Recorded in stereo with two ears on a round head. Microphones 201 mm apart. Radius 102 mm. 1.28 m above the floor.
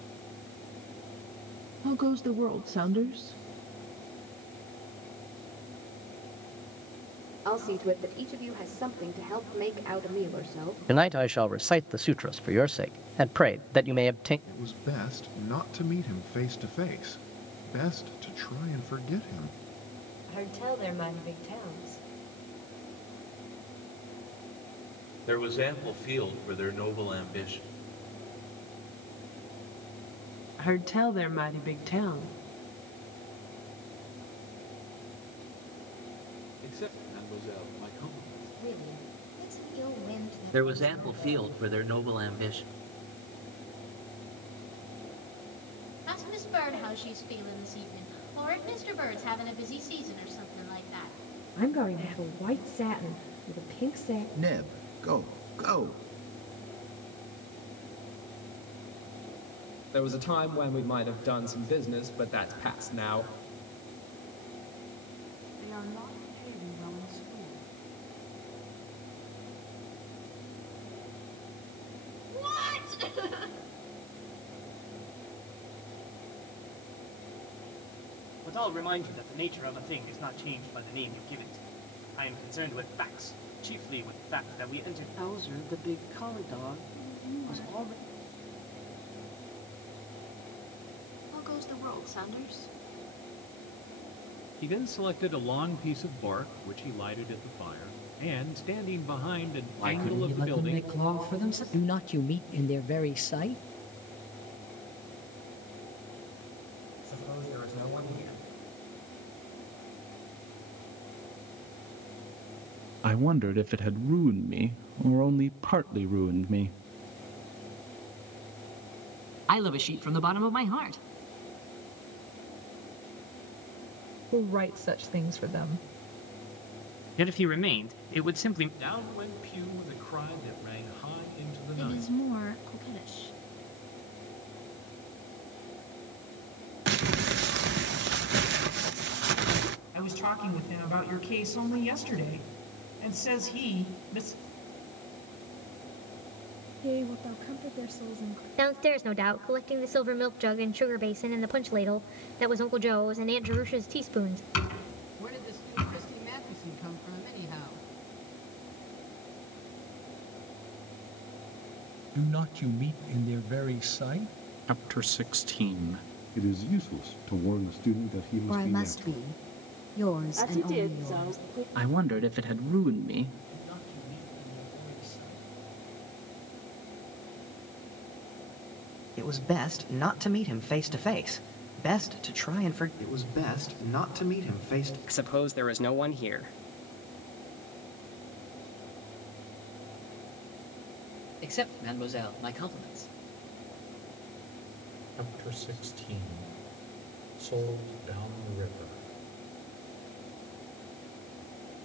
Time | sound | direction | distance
1.8 | a woman speaking | 45° right (ahead or behind) | 1.5 m
7.5 | a woman speaking | 15° right (ahead or behind) | 3.5 m
10.9 | a man speaking | 5° right (ahead or behind) | 0.6 m
14.5 | a man speaking | 60° left (ahead or behind) | 1.0 m
20.3 | a woman speaking | 25° left (ahead or behind) | 6.5 m
25.3 | a man speaking | 50° left (ahead or behind) | 6 m
30.6 | a woman speaking | 55° left (ahead or behind) | 2 m
36.6 | a man speaking | 50° left (ahead or behind) | 3.5 m
38.6 | a woman speaking | 65° left (ahead or behind) | 7.5 m
40.5 | a man speaking | 70° right (ahead or behind) | 2.5 m
46.1 | a woman speaking | 70° left (ahead or behind) | 7 m
51.6 | a woman speaking | 35° left (ahead or behind) | 2.5 m
54.4 | a man speaking | 55° right (ahead or behind) | 1.8 m
59.9 | a man speaking | 60° left (ahead or behind) | 1.9 m
65.6 | a woman speaking | 10° left (ahead or behind) | 9.5 m
72.3 | laughter | 5° right (ahead or behind) | 4.5 m
78.5 | a man speaking | 20° left (ahead or behind) | 3.5 m
85.2 | a woman speaking | 10° left (ahead or behind) | 3 m
86.9 | a woman speaking | 70° left (ahead or behind) | 9.5 m
91.3 | a woman speaking | 80° left | 3 m
94.6 | a man speaking | 65° left (ahead or behind) | 1.2 m
99.8 | a man speaking | 40° left (ahead or behind) | 9 m
101.7 | a man speaking | 35° left (ahead or behind) | 0.5 m
107.0 | a man speaking | 85° left | 9 m
113.0 | a man speaking | 40° right (ahead or behind) | 0.6 m
119.5 | a man speaking | 75° right (ahead or behind) | 1.9 m
124.3 | a woman speaking | 50° right (ahead or behind) | 0.8 m
127.2 | a man speaking | 60° left (ahead or behind) | 0.9 m
128.8 | a man speaking | 70° left (ahead or behind) | 3 m
131.8 | a woman speaking | 60° left (ahead or behind) | 1.2 m
136.9 | crumpling | 50° right (ahead or behind) | 0.7 m
139.9 | a woman speaking | 70° left (ahead or behind) | 7.5 m
146.8 | a woman speaking | 25° right (ahead or behind) | 2.5 m
148.6 | a woman speaking | 40° right (ahead or behind) | 0.7 m
153.4 | a cupboard door | 75° left (ahead or behind) | 8.5 m
155.2 | a man speaking | 10° left (ahead or behind) | 9 m
162.2 | a man speaking | 50° right (ahead or behind) | 0.9 m
164.7 | a man speaking | 65° right (ahead or behind) | 1.1 m
166.3 | a man speaking | 40° left (ahead or behind) | 1.4 m
168.5 | a woman speaking | 15° left (ahead or behind) | 1.5 m
170.4 | a woman speaking | 25° right (ahead or behind) | 3 m
171.8 | a man speaking | 55° right (ahead or behind) | 1.6 m
173.5 | a man speaking | 70° left (ahead or behind) | 7.5 m
179.2 | a man speaking | 5° left (ahead or behind) | 1.8 m
183.0 | a man speaking | 80° left | 2.5 m
185.1 | a man speaking | 55° left (ahead or behind) | 0.7 m
191.4 | a man speaking | 45° left (ahead or behind) | 3 m
195.2 | a man speaking | 30° right (ahead or behind) | 4.5 m